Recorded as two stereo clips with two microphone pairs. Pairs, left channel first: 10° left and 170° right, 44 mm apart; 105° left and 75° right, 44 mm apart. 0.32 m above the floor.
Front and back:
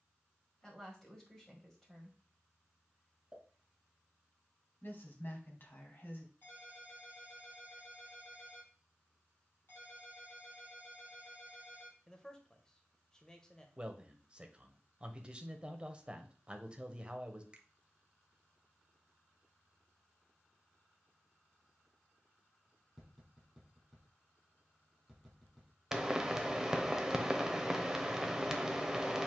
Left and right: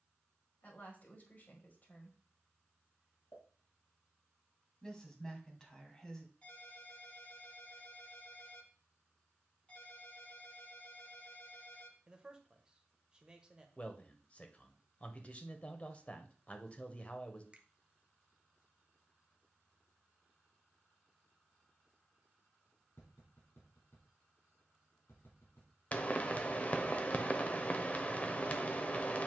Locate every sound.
0.6 s a woman speaking: 80° left, 1.9 m
3.3 s a pop: 110° left, 2.5 m
4.8 s a woman speaking: 35° left, 2 m
6.4 s a ringtone: 50° left, 4 m
12.1 s a man speaking: 35° right, 1.0 m
13.8 s a man speaking: 135° left, 1.0 m
17.5 s a finger snap: 115° right, 0.8 m
23.0 s tapping: 95° left, 4 m
25.9 s a pop: 115° left, 0.9 m